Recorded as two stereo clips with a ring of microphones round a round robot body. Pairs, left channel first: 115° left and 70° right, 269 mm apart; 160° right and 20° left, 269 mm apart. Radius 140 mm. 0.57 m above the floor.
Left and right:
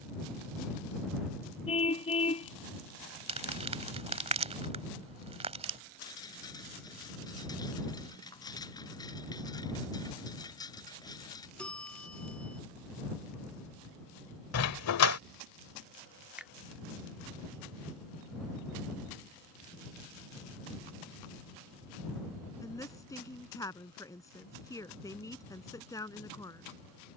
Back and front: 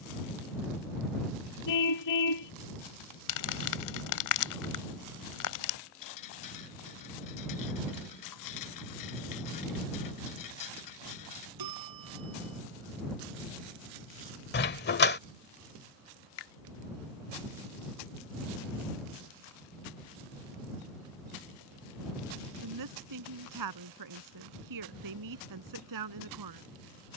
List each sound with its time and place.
1.7 s a car horn: 175° right
3.3 s crumpling: 135° right
6.0 s dripping: 170° right
11.6 s a bell: 25° left
14.5 s a dog barking: 150° left
16.4 s a finger snap: 150° right
22.6 s a woman speaking: 35° left